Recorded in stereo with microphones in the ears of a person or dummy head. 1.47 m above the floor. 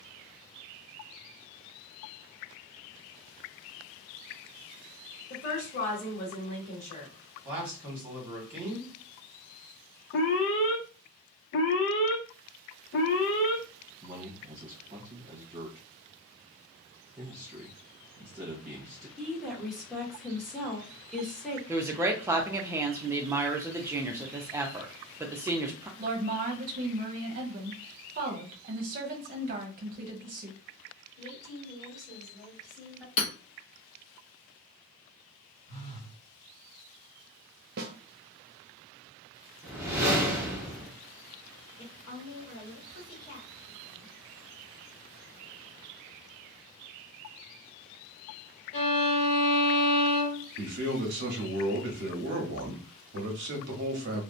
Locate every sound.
5.3 s a woman speaking: 35° left (ahead or behind), 0.9 m
7.5 s a man speaking: 15° right (ahead or behind), 1.4 m
10.1 s an alarm: 60° left (ahead or behind), 0.6 m
14.0 s a man speaking: 35° right (ahead or behind), 1.1 m
19.2 s a woman speaking: centre (ahead or behind), 1.0 m
21.7 s a woman speaking: 20° right (ahead or behind), 0.6 m
26.0 s a woman speaking: 50° right (ahead or behind), 0.8 m
31.2 s a woman speaking: 5° right (ahead or behind), 1.6 m
33.2 s hammering: 35° left (ahead or behind), 0.7 m
35.7 s a phone buzzing: 30° left (ahead or behind), 2 m
37.8 s a snare drum: 55° right (ahead or behind), 0.6 m
39.6 s a whoosh: 15° right (ahead or behind), 0.8 m
41.8 s a woman speaking: 40° left (ahead or behind), 1.3 m
48.7 s a violin: 40° left (ahead or behind), 1.1 m
50.6 s a man speaking: 50° right (ahead or behind), 0.8 m